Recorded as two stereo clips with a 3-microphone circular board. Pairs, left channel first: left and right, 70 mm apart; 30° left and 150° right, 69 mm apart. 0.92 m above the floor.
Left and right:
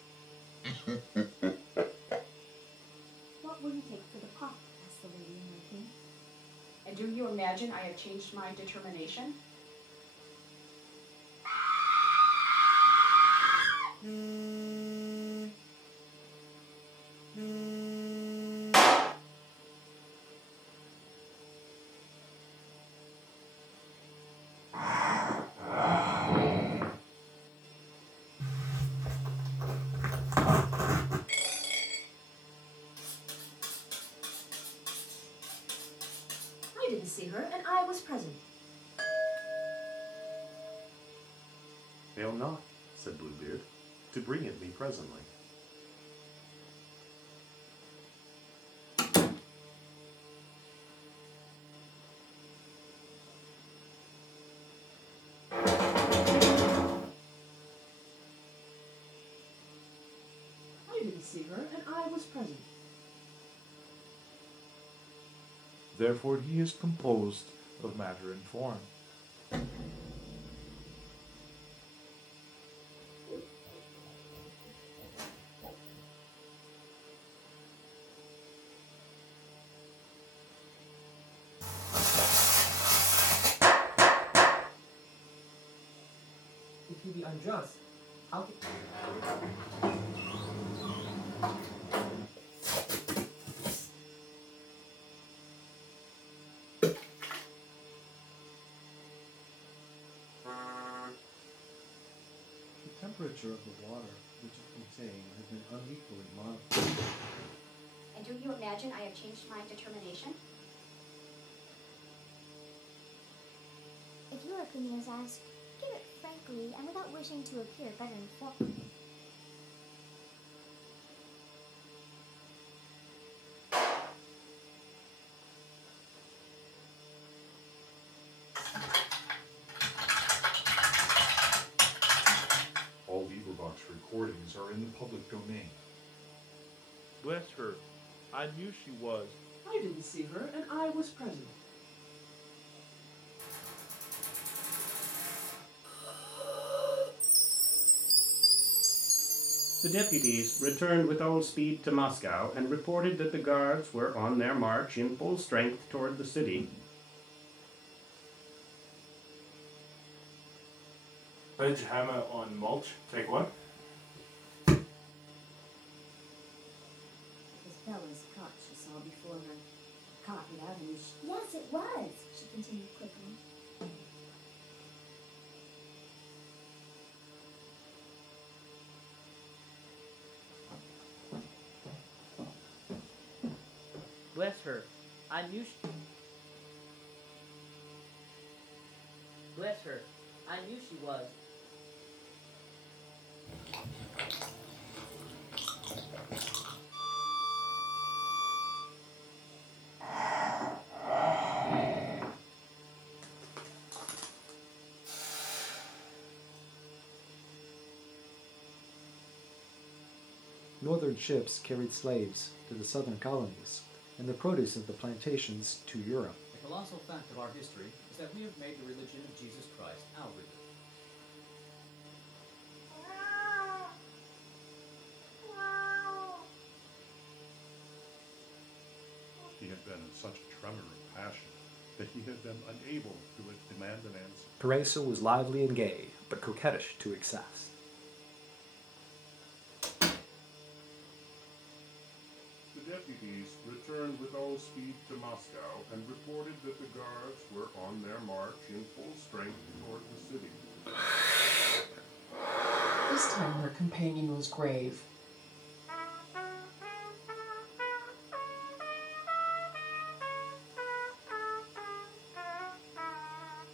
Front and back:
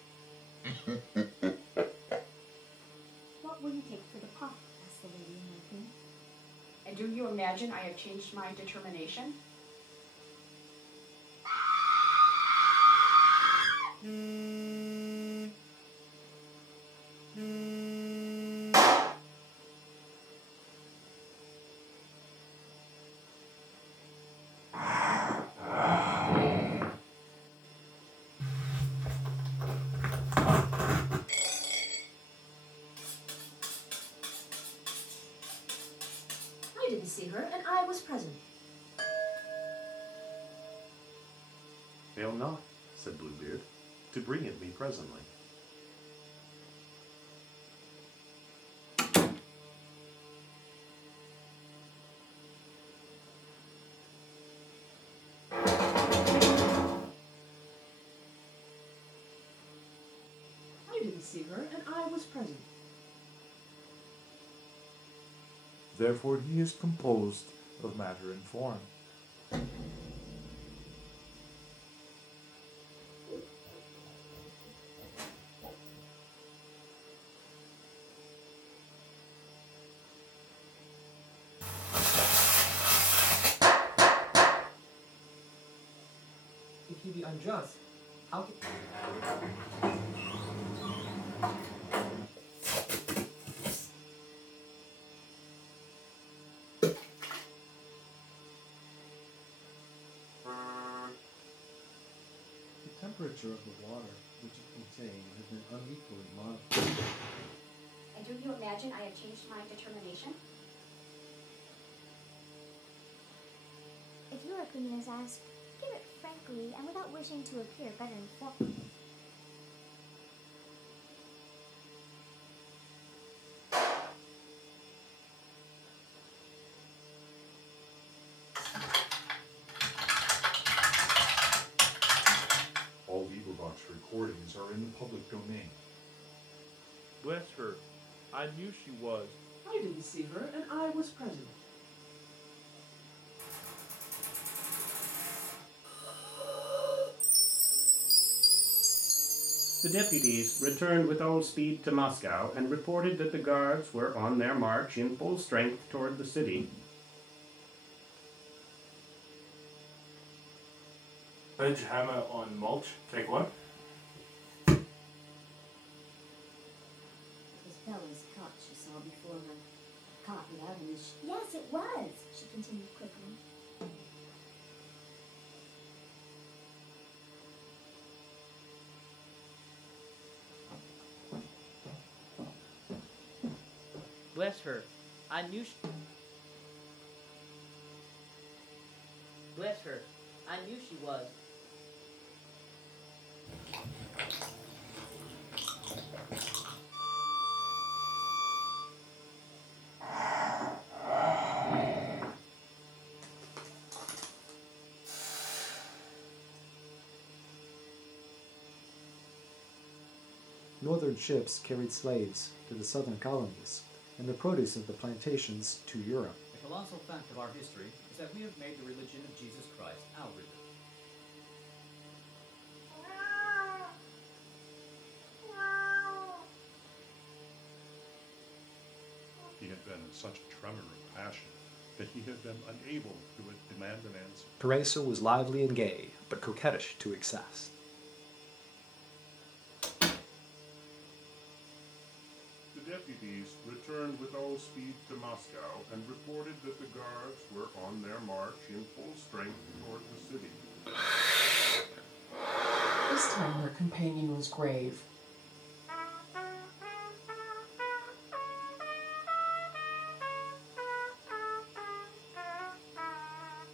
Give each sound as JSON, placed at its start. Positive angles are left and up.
{"t": 0.6, "sound": "laughter", "azimuth_deg": -175, "distance_m": 0.8}
{"t": 3.4, "sound": "a woman speaking", "azimuth_deg": -95, "distance_m": 1.5}
{"t": 6.8, "sound": "a woman speaking", "azimuth_deg": 90, "distance_m": 3.0}
{"t": 11.4, "sound": "a scream", "azimuth_deg": -145, "distance_m": 2.5}
{"t": 14.0, "sound": "a phone buzzing", "azimuth_deg": 125, "distance_m": 0.8}
{"t": 18.7, "sound": "a clap", "azimuth_deg": 175, "distance_m": 0.8}
{"t": 24.7, "sound": "breathing", "azimuth_deg": -100, "distance_m": 3.0}
{"t": 28.4, "sound": "a zipper", "azimuth_deg": -90, "distance_m": 1.1}
{"t": 31.3, "sound": "a dropped coin", "azimuth_deg": 40, "distance_m": 0.9}
{"t": 33.0, "sound": "cutlery clinking", "azimuth_deg": 105, "distance_m": 2.5}
{"t": 36.8, "sound": "a woman speaking", "azimuth_deg": 40, "distance_m": 2.0}
{"t": 39.0, "sound": "a chime", "azimuth_deg": 25, "distance_m": 1.5}
{"t": 42.2, "sound": "a man speaking", "azimuth_deg": -105, "distance_m": 0.8}
{"t": 49.0, "sound": "a door slam", "azimuth_deg": 110, "distance_m": 0.6}
{"t": 55.5, "sound": "knocking", "azimuth_deg": 55, "distance_m": 1.7}
{"t": 60.9, "sound": "a woman speaking", "azimuth_deg": -65, "distance_m": 1.1}
{"t": 65.9, "sound": "a man speaking", "azimuth_deg": -15, "distance_m": 0.7}
{"t": 69.5, "sound": "an explosion", "azimuth_deg": 20, "distance_m": 1.1}
{"t": 73.0, "sound": "scissors", "azimuth_deg": -165, "distance_m": 3.0}
{"t": 75.1, "sound": "a whoosh", "azimuth_deg": -95, "distance_m": 1.5}
{"t": 81.6, "sound": "crumpling", "azimuth_deg": -85, "distance_m": 1.1}
{"t": 83.6, "sound": "a gunshot", "azimuth_deg": -140, "distance_m": 0.9}
{"t": 86.9, "sound": "a man speaking", "azimuth_deg": 125, "distance_m": 2.0}
{"t": 88.6, "sound": "a sliding door", "azimuth_deg": 85, "distance_m": 1.0}
{"t": 92.4, "sound": "tape being pulled", "azimuth_deg": 95, "distance_m": 3.0}
{"t": 96.8, "sound": "a splash", "azimuth_deg": 25, "distance_m": 1.5}
{"t": 100.4, "sound": "typing on a keyboard", "azimuth_deg": -145, "distance_m": 2.0}
{"t": 102.8, "sound": "a man speaking", "azimuth_deg": 15, "distance_m": 0.8}
{"t": 106.7, "sound": "an explosion", "azimuth_deg": 80, "distance_m": 1.1}
{"t": 108.1, "sound": "a woman speaking", "azimuth_deg": 175, "distance_m": 2.5}
{"t": 114.3, "sound": "a woman speaking", "azimuth_deg": 70, "distance_m": 0.7}
{"t": 118.6, "sound": "a thud", "azimuth_deg": 35, "distance_m": 0.7}
{"t": 123.7, "sound": "a clap", "azimuth_deg": -155, "distance_m": 2.5}
{"t": 128.6, "sound": "typing on a keyboard", "azimuth_deg": 115, "distance_m": 2.0}
{"t": 133.1, "sound": "a man speaking", "azimuth_deg": -155, "distance_m": 2.5}
{"t": 137.2, "sound": "a man speaking", "azimuth_deg": 155, "distance_m": 0.6}
{"t": 139.7, "sound": "a woman speaking", "azimuth_deg": 165, "distance_m": 1.7}
{"t": 143.4, "sound": "keys jangling", "azimuth_deg": -105, "distance_m": 2.5}
{"t": 145.8, "sound": "a hiss", "azimuth_deg": -175, "distance_m": 2.0}
{"t": 147.2, "sound": "a chime", "azimuth_deg": -65, "distance_m": 0.8}
{"t": 149.8, "sound": "a man speaking", "azimuth_deg": 155, "distance_m": 0.8}
{"t": 156.6, "sound": "a thud", "azimuth_deg": 150, "distance_m": 1.3}
{"t": 161.6, "sound": "hammering", "azimuth_deg": -105, "distance_m": 2.0}
{"t": 167.5, "sound": "a woman speaking", "azimuth_deg": -145, "distance_m": 1.4}
{"t": 171.2, "sound": "a woman speaking", "azimuth_deg": 110, "distance_m": 1.9}
{"t": 173.8, "sound": "a snare drum", "azimuth_deg": 65, "distance_m": 1.1}
{"t": 180.7, "sound": "footsteps", "azimuth_deg": -105, "distance_m": 1.7}
{"t": 184.3, "sound": "a man speaking", "azimuth_deg": -75, "distance_m": 0.6}
{"t": 185.8, "sound": "a snare drum", "azimuth_deg": -125, "distance_m": 1.0}
{"t": 189.6, "sound": "a man speaking", "azimuth_deg": -75, "distance_m": 1.5}
{"t": 193.5, "sound": "chewing", "azimuth_deg": 155, "distance_m": 1.0}
{"t": 196.9, "sound": "a violin", "azimuth_deg": 70, "distance_m": 0.5}
{"t": 200.0, "sound": "breathing", "azimuth_deg": -165, "distance_m": 2.5}
{"t": 203.2, "sound": "footsteps", "azimuth_deg": -160, "distance_m": 1.9}
{"t": 205.0, "sound": "a hiss", "azimuth_deg": -160, "distance_m": 3.0}
{"t": 210.8, "sound": "a man speaking", "azimuth_deg": 35, "distance_m": 0.6}
{"t": 216.5, "sound": "a man speaking", "azimuth_deg": 85, "distance_m": 1.2}
{"t": 222.9, "sound": "a cat meowing", "azimuth_deg": 90, "distance_m": 2.5}
{"t": 229.6, "sound": "a man speaking", "azimuth_deg": 130, "distance_m": 0.8}
{"t": 234.6, "sound": "a man speaking", "azimuth_deg": -45, "distance_m": 0.5}
{"t": 239.8, "sound": "a door slam", "azimuth_deg": -40, "distance_m": 1.1}
{"t": 242.7, "sound": "a man speaking", "azimuth_deg": 115, "distance_m": 1.2}
{"t": 249.5, "sound": "breathing", "azimuth_deg": 105, "distance_m": 0.8}
{"t": 253.1, "sound": "a woman speaking", "azimuth_deg": -170, "distance_m": 3.0}
{"t": 255.9, "sound": "a trumpet", "azimuth_deg": 75, "distance_m": 0.5}